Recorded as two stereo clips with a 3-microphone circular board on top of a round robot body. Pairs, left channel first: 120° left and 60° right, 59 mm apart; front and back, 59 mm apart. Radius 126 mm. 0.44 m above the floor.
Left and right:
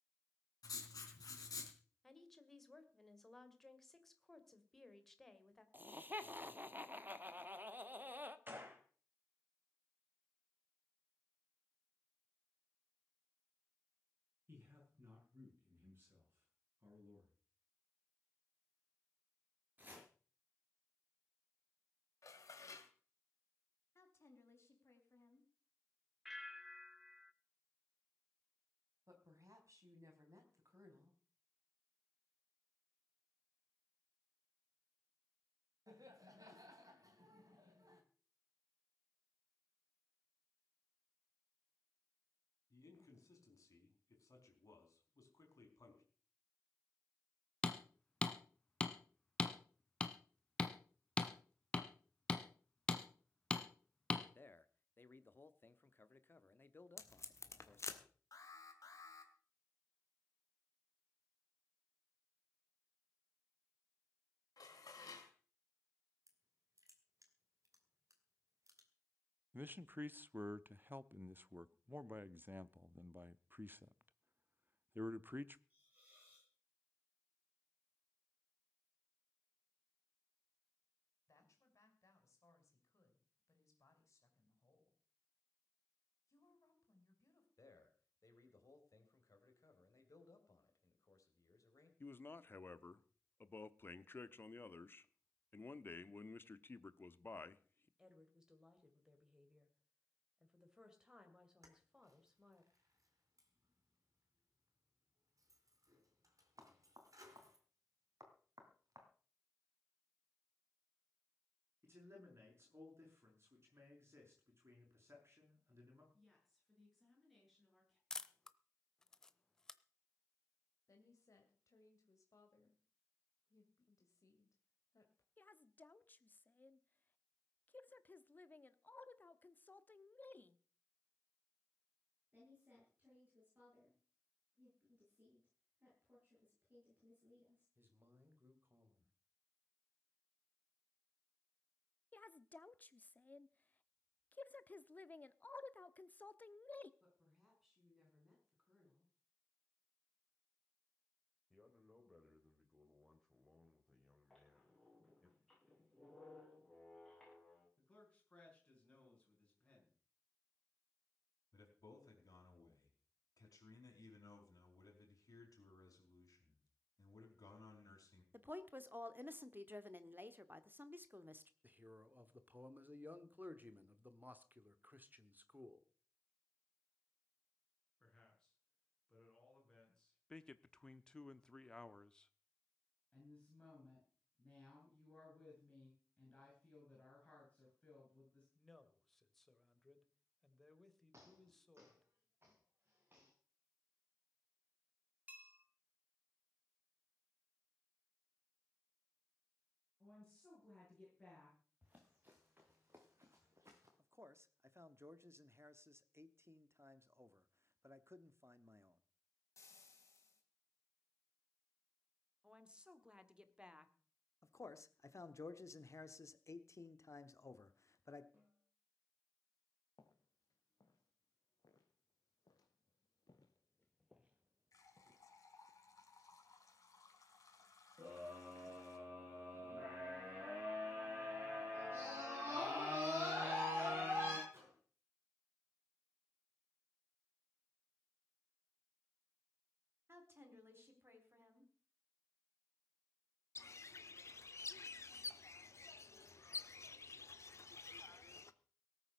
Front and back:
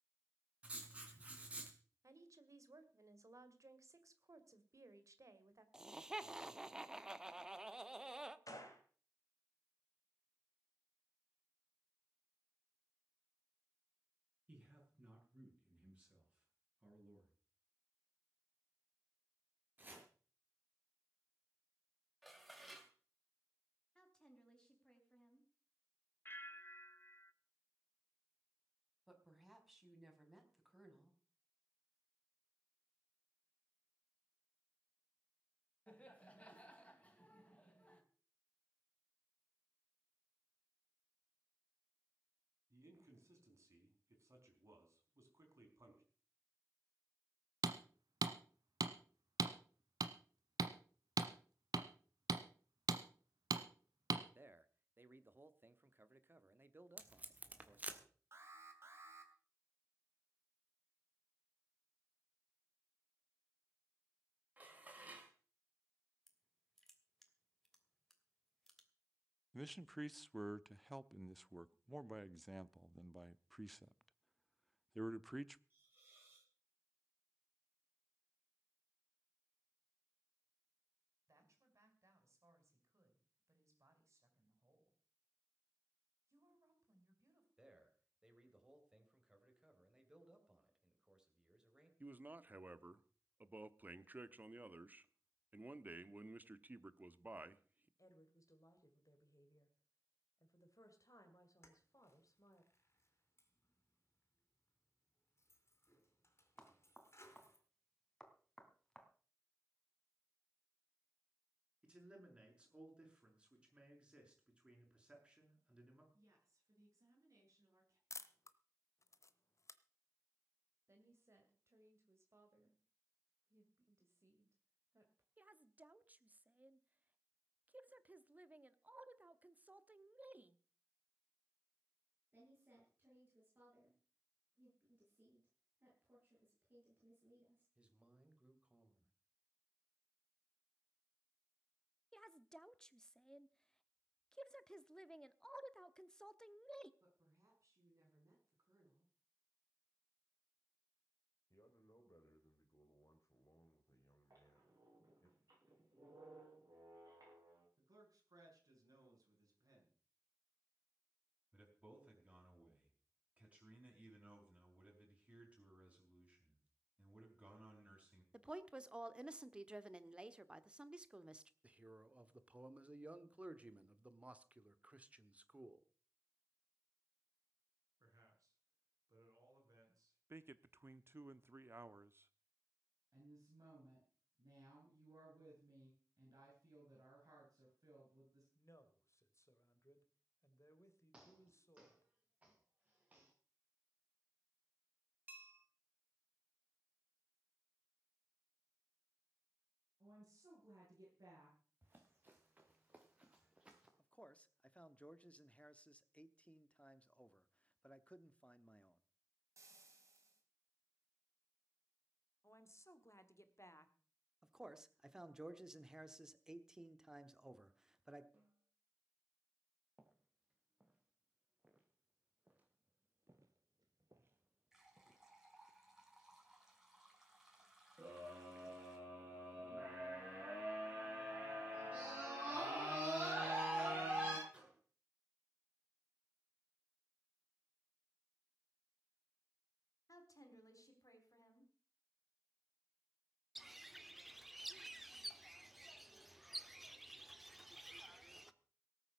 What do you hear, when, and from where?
0.6 s writing: 110° left, 3.5 m
2.0 s a woman speaking: 155° right, 2 m
5.7 s laughter: 105° right, 1.4 m
8.5 s a gunshot: 10° right, 3 m
14.5 s a man speaking: 115° right, 7 m
19.8 s chopping: 120° right, 5 m
22.2 s dishes clattering: 90° left, 2 m
23.9 s a woman speaking: 80° left, 4.5 m
26.2 s a bell: 20° left, 0.7 m
29.1 s a woman speaking: 95° right, 4.5 m
35.9 s laughter: 65° right, 3.5 m
42.7 s a man speaking: 145° left, 4.5 m
47.6 s hammering: 165° right, 1.2 m
54.4 s a man speaking: 150° left, 1.3 m
57.0 s tape being pulled: 125° left, 2 m
58.3 s an alarm: 140° left, 3 m
64.6 s dishes clattering: 115° left, 2.5 m
66.3 s crushing: 85° right, 3 m
69.5 s a man speaking: 90° right, 0.8 m
75.7 s a hiss: 125° right, 7.5 m
81.3 s a woman speaking: 150° left, 5 m
87.6 s a man speaking: 105° left, 3.5 m
92.0 s a man speaking: 140° left, 1.1 m
98.0 s a woman speaking: 15° left, 2.5 m
101.6 s keys jangling: 40° right, 3.5 m
106.6 s knocking: 80° right, 3 m
111.8 s a man speaking: 105° right, 7 m
116.1 s a woman speaking: 150° right, 8.5 m
118.1 s a camera shutter: 40° left, 0.9 m
120.9 s a woman speaking: 140° left, 2.5 m
125.4 s a woman speaking: 145° left, 1.4 m
132.3 s a woman speaking: 125° right, 9.5 m
137.8 s a man speaking: 110° right, 3.5 m
142.1 s a woman speaking: 75° left, 0.9 m
147.0 s a woman speaking: 145° right, 7 m
151.5 s a man speaking: 25° left, 2.5 m
154.3 s a squeak: 155° right, 9 m
157.8 s a man speaking: 170° right, 6.5 m
161.5 s a man speaking: 110° left, 5 m
168.3 s a woman speaking: 110° right, 1.3 m
171.6 s a man speaking: 115° right, 1.5 m
178.0 s a man speaking: 165° right, 7 m
180.3 s a man speaking: 170° right, 0.9 m
183.1 s a woman speaking: 170° right, 8.5 m
188.6 s a man speaking: 35° left, 2.5 m
191.1 s footsteps: 105° right, 4.5 m; by 193.3 s 120° right, 4 m
195.3 s a bell: 120° right, 1.9 m
200.0 s a woman speaking: 160° right, 8 m
201.8 s running footsteps: 125° right, 3.5 m; by 203.9 s 105° right, 3.5 m
204.0 s a man speaking: 60° right, 1.3 m
209.6 s frying: 150° left, 4.5 m
212.4 s a woman speaking: 10° left, 2 m
214.4 s a man speaking: 105° left, 1.2 m
218.3 s a snare drum: 120° right, 9.5 m
220.0 s footsteps: 105° left, 3 m; by 225.7 s 95° right, 1.4 m
224.7 s a running tap: 100° left, 3.5 m
228.0 s a scream: 115° right, 6.5 m
234.5 s a microwave: 110° right, 7.5 m
240.1 s a woman speaking: 15° right, 4.5 m
243.6 s a bird: 95° left, 1.1 m